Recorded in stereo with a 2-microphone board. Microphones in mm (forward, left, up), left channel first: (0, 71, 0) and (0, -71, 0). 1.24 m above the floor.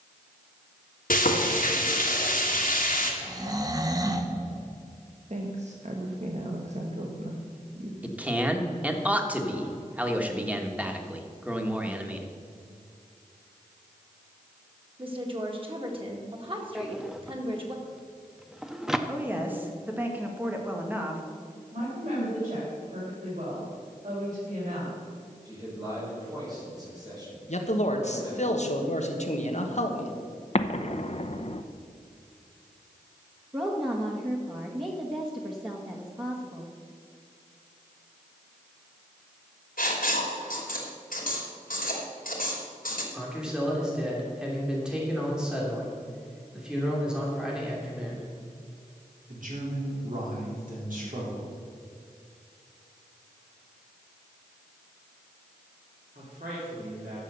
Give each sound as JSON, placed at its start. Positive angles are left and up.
{"t": 1.1, "sound": "frying", "side_deg": 80, "distance_m": 1.8}
{"t": 3.2, "sound": "snoring", "side_deg": -25, "distance_m": 1.0}
{"t": 5.3, "sound": "a woman speaking", "side_deg": -55, "distance_m": 1.1}
{"t": 8.0, "sound": "a man speaking", "side_deg": -10, "distance_m": 1.3}
{"t": 15.0, "sound": "a woman speaking", "side_deg": -40, "distance_m": 2.0}
{"t": 16.8, "sound": "a drawer", "side_deg": -5, "distance_m": 0.6}
{"t": 19.1, "sound": "a woman speaking", "side_deg": -15, "distance_m": 1.7}
{"t": 21.7, "sound": "a woman speaking", "side_deg": -70, "distance_m": 5.0}
{"t": 25.4, "sound": "a man speaking", "side_deg": -30, "distance_m": 5.0}
{"t": 27.5, "sound": "a man speaking", "side_deg": 55, "distance_m": 1.5}
{"t": 30.6, "sound": "an explosion", "side_deg": 50, "distance_m": 0.7}
{"t": 33.5, "sound": "a woman speaking", "side_deg": -35, "distance_m": 1.3}
{"t": 39.8, "sound": "writing", "side_deg": 85, "distance_m": 3.0}
{"t": 43.1, "sound": "a man speaking", "side_deg": -5, "distance_m": 3.0}
{"t": 49.3, "sound": "a man speaking", "side_deg": -75, "distance_m": 4.0}
{"t": 56.1, "sound": "a man speaking", "side_deg": -80, "distance_m": 3.5}